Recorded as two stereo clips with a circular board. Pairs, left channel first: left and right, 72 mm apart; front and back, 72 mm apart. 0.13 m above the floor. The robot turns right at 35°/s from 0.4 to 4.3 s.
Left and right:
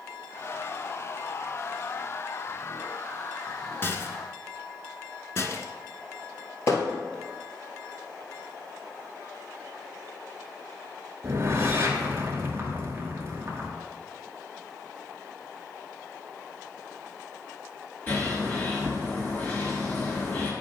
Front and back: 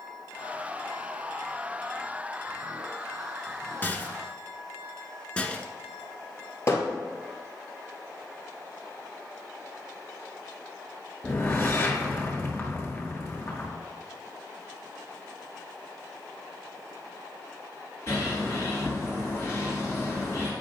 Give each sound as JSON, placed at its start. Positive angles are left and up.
{"t": 3.8, "sound": "a rattle", "azimuth_deg": 50, "distance_m": 0.6}
{"t": 6.7, "sound": "hammering", "azimuth_deg": 45, "distance_m": 1.8}
{"t": 11.2, "sound": "a whoosh", "azimuth_deg": -45, "distance_m": 1.5}
{"t": 18.1, "sound": "a bird", "azimuth_deg": 35, "distance_m": 2.5}